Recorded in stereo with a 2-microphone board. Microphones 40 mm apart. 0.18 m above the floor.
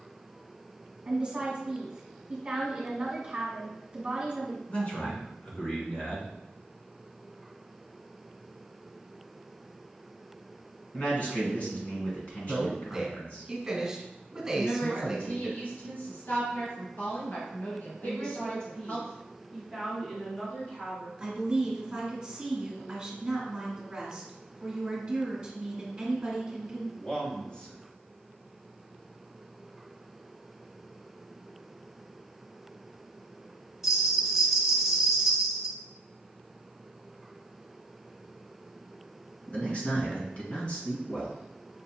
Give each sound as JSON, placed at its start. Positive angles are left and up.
{"t": 1.1, "sound": "a woman speaking", "side_deg": -30, "distance_m": 1.6}
{"t": 4.7, "sound": "a man speaking", "side_deg": 35, "distance_m": 1.6}
{"t": 10.9, "sound": "a man speaking", "side_deg": 45, "distance_m": 1.9}
{"t": 12.5, "sound": "a man speaking", "side_deg": -20, "distance_m": 1.3}
{"t": 14.6, "sound": "a woman speaking", "side_deg": 50, "distance_m": 2.0}
{"t": 18.0, "sound": "a woman speaking", "side_deg": 20, "distance_m": 1.6}
{"t": 21.2, "sound": "a woman speaking", "side_deg": -25, "distance_m": 1.8}
{"t": 26.9, "sound": "a man speaking", "side_deg": 25, "distance_m": 1.2}
{"t": 33.8, "sound": "a bell", "side_deg": -10, "distance_m": 1.3}
{"t": 39.5, "sound": "a man speaking", "side_deg": 35, "distance_m": 1.7}